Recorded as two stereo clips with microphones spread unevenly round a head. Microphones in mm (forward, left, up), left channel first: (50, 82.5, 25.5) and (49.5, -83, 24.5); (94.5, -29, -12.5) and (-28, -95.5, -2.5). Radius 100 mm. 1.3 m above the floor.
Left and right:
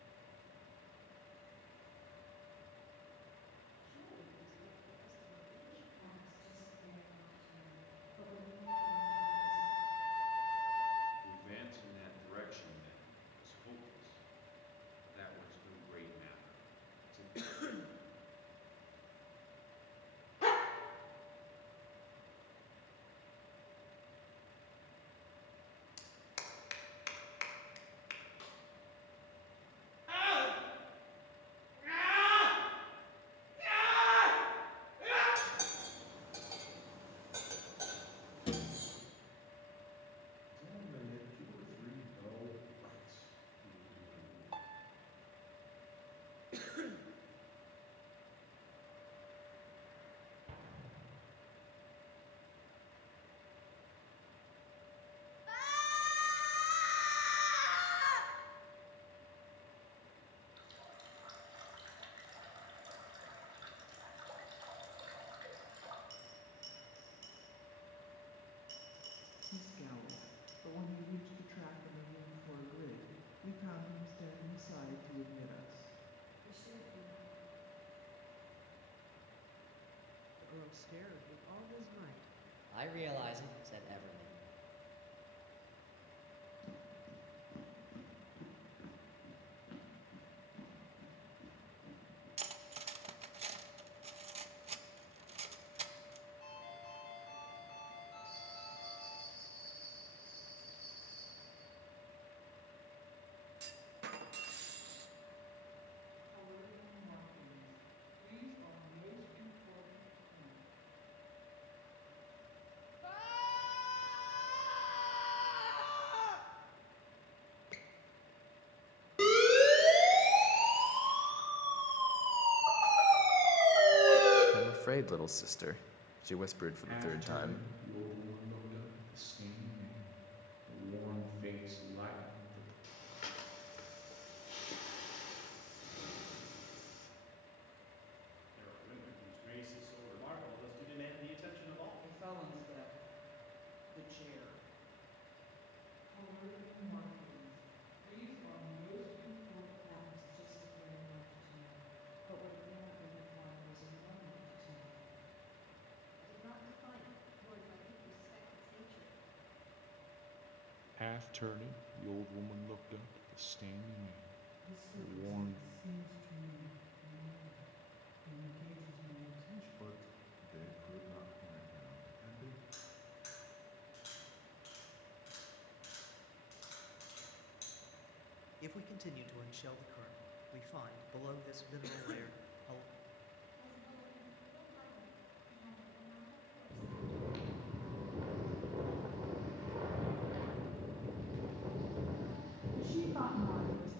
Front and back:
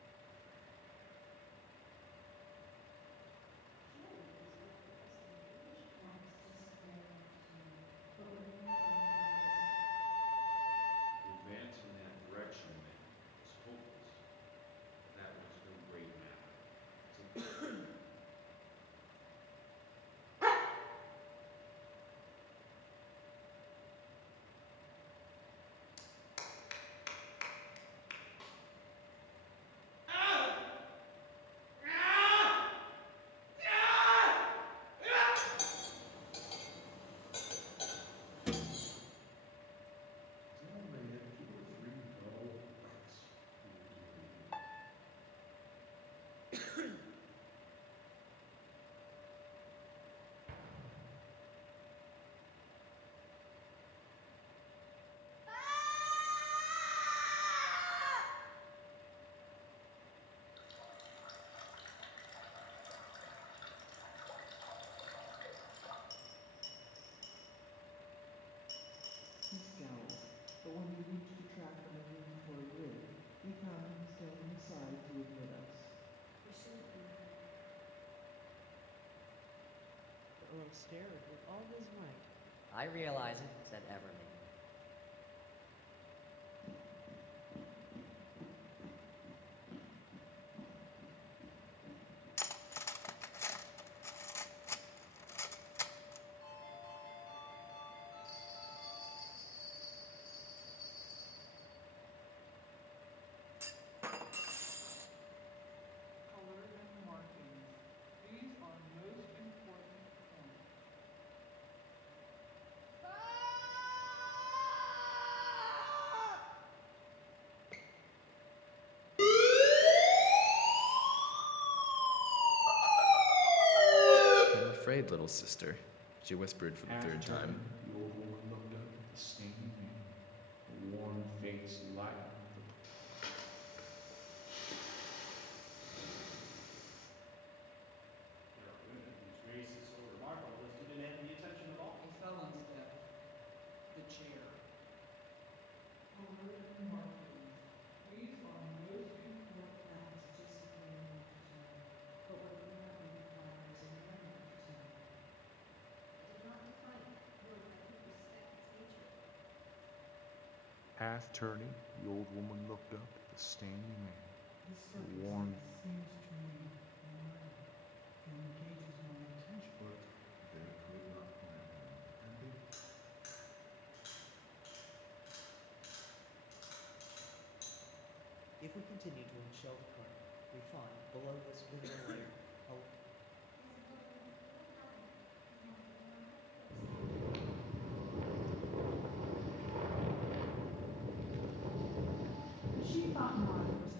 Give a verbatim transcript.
Sure, so because the village plants disappear after opening rainfall season. We went in that direction and it was hopeless. That was no great map. It's important. Tell him I have two or three dull bites he will do right away. He scowls, but when we reach the track on the roof for a grid, we found him standing aside to admit us. You shouldn't be here. The Earl stared with all his might. I realize it, said Everly. Color and markings. These are most important points. I'm afraid, little sister, she whispered for the third After time. him, the old woman looked up at the standing man. Her worn face lightened with a There are women whose grace is so remarkable as to demand the attention of all. The felon's death. The chair. Color and markings. These are most important. That was disappearing after ten, but what apparently we found was a man after ten. I did not define it, nor do I even respect its nature. Half turning, the old woman looked up at the standing man. This Her worn circumstance seems to me minor and engages my attention. But they could not find him, and they If we continue to unshell the current, we find, below this mineral layer, a... Cousin William, what happened? No, it will not, of course. She thought Marty was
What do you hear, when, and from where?
3.8 s a woman speaking: 100° left, 6 m
6.0 s a woman speaking: 85° left, 4 m
8.7 s a flute: 40° left, 1.0 m
11.2 s a man speaking: 70° left, 2.5 m
17.4 s a cough: 130° left, 1.3 m
20.4 s a dog barking: 140° left, 1.2 m
26.0 s a clap: 65° left, 2 m
28.4 s a snare drum: 120° left, 1.8 m
30.1 s a scream: 170° right, 3 m
35.4 s cutlery clinking: 20° right, 4.5 m
38.5 s a thud: 130° left, 0.6 m
40.5 s a man speaking: 160° left, 3 m
44.5 s a piano: 45° right, 0.7 m
46.5 s a cough: 140° right, 1.0 m
50.5 s an explosion: 145° right, 0.9 m
55.5 s a shout: 125° left, 1.2 m
60.6 s a running tap: 30° right, 2.5 m
66.1 s a dropped coin: 90° right, 2.5 m
69.5 s a woman speaking: 100° left, 1.3 m
76.4 s a woman speaking: 120° right, 4 m
80.4 s a woman speaking: 115° right, 0.9 m
82.7 s a man speaking: 45° right, 1.4 m
86.6 s footsteps: 105° left, 2.5 m; by 92.3 s 110° left, 8 m
92.4 s cutlery clinking: 45° right, 0.7 m
96.4 s a ringtone: 70° left, 5 m
98.2 s a bell: 10° left, 6.5 m
103.6 s a clunk: 75° right, 0.8 m
106.3 s a woman speaking: 70° right, 3 m
113.0 s a shout: 140° left, 0.5 m
117.7 s a squeak: 115° left, 0.8 m
119.2 s a siren: 5° left, 4 m; by 124.4 s 30° right, 6 m
124.5 s a man speaking: 15° left, 0.5 m
126.9 s a man speaking: 120° right, 3 m
132.8 s breathing: 55° left, 1.6 m
138.6 s a man speaking: 145° left, 3 m
142.0 s a woman speaking: 170° right, 2 m
146.1 s a woman speaking: 80° left, 8 m
149.8 s a woman speaking: 50° left, 2.5 m
156.2 s a woman speaking: 175° left, 3.5 m
161.0 s a man speaking: 40° right, 0.6 m
164.6 s a man speaking: 55° right, 6.5 m
169.8 s a man speaking: 170° left, 1.7 m
172.7 s cutlery clinking: 40° left, 7.5 m
178.6 s a man speaking: 90° left, 0.9 m
181.8 s a cough: 55° left, 0.6 m
183.6 s a woman speaking: 30° left, 8.5 m
186.7 s snoring: 160° right, 1.4 m
192.8 s a woman speaking: 20° right, 2.5 m